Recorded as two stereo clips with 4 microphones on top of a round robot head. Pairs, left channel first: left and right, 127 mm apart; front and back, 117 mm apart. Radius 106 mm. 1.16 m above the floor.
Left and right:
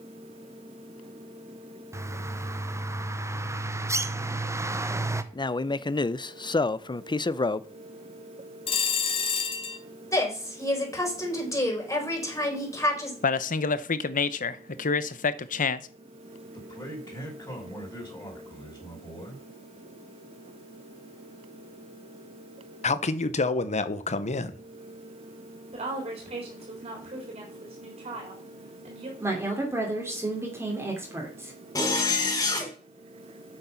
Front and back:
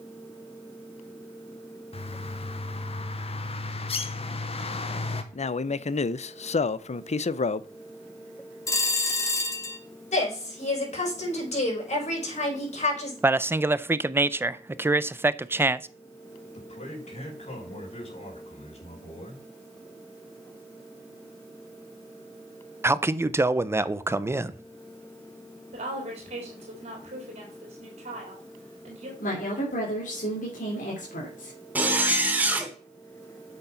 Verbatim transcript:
Now we make a noose, so, from a piece of rope. This he is accustomed to do every time he catches... By the singular freak of nature, a curious effect of chance. The plague can't come where this article is, my boy. How can you tell when that will come in? But Oliver's patience was not proof against this new trial. And you... My elder brothers soon became experts.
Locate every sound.
1.9 s a bird: 25° right, 1.0 m
5.3 s a man speaking: 30° left, 0.6 m
8.7 s a bell: 60° left, 1.0 m
10.1 s a woman speaking: 25° left, 5 m
13.2 s a man speaking: 110° left, 0.7 m
16.5 s a man speaking: 20° left, 5 m
22.8 s a man speaking: 115° left, 0.9 m
25.7 s a woman speaking: 140° right, 4 m
29.2 s a woman speaking: 20° right, 3 m
31.8 s a zipper: 125° left, 0.8 m